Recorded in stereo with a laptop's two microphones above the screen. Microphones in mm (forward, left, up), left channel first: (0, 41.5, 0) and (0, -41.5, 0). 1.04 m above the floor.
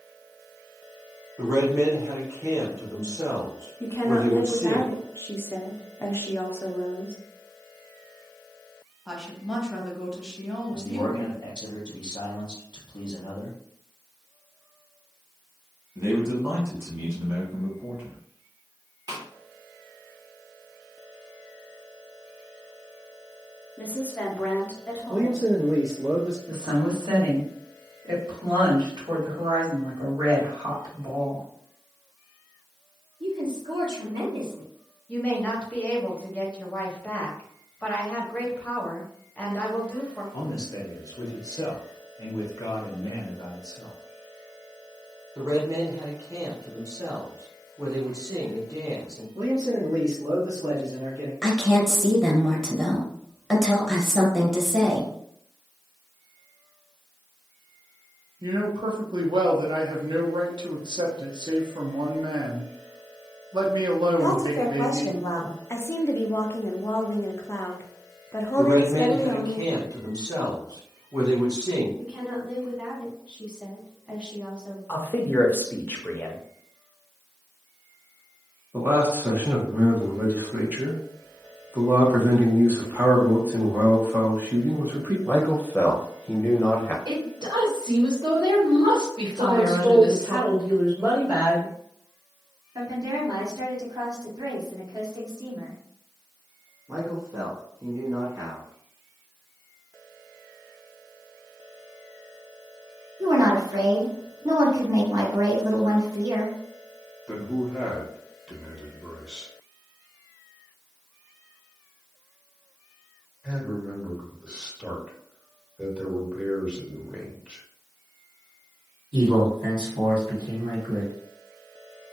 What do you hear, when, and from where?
1.4 s a man speaking: 35° right (ahead or behind), 1.1 m
3.8 s a woman speaking: 30° left (ahead or behind), 0.7 m
9.1 s a woman speaking: 5° right (ahead or behind), 0.7 m
10.7 s a man speaking: 60° left (ahead or behind), 0.7 m
15.9 s a man speaking: 25° right (ahead or behind), 1.2 m
19.1 s a snare drum: 50° right (ahead or behind), 1.3 m
23.8 s a woman speaking: 20° left (ahead or behind), 0.8 m
25.1 s a man speaking: 45° right (ahead or behind), 0.9 m
26.5 s a woman speaking: 55° right (ahead or behind), 1.6 m
33.2 s a woman speaking: 65° right (ahead or behind), 0.9 m
35.1 s a woman speaking: 15° left (ahead or behind), 1.0 m
40.3 s a man speaking: 45° left (ahead or behind), 0.7 m
45.4 s a man speaking: 40° right (ahead or behind), 1.0 m
49.4 s a man speaking: 50° right (ahead or behind), 1.3 m
51.4 s a woman speaking: centre (ahead or behind), 0.6 m
58.4 s a man speaking: 65° right (ahead or behind), 0.7 m
64.2 s a woman speaking: 40° left (ahead or behind), 0.5 m
65.7 s a woman speaking: 30° left (ahead or behind), 0.5 m
68.6 s a man speaking: 55° right (ahead or behind), 1.2 m
72.0 s a woman speaking: 15° right (ahead or behind), 0.9 m
74.9 s a man speaking: 25° left (ahead or behind), 0.8 m
78.7 s a man speaking: 20° right (ahead or behind), 1.1 m
85.2 s a man speaking: 20° left (ahead or behind), 0.5 m
87.0 s a woman speaking: 70° right (ahead or behind), 1.1 m
89.4 s a woman speaking: 35° right (ahead or behind), 1.0 m
92.8 s a woman speaking: 50° right (ahead or behind), 1.0 m
96.9 s a man speaking: 30° right (ahead or behind), 1.1 m
103.2 s a woman speaking: 45° right (ahead or behind), 0.6 m
107.3 s a man speaking: 5° right (ahead or behind), 1.0 m
113.4 s a man speaking: 20° right (ahead or behind), 1.5 m
119.1 s a man speaking: 70° right (ahead or behind), 1.9 m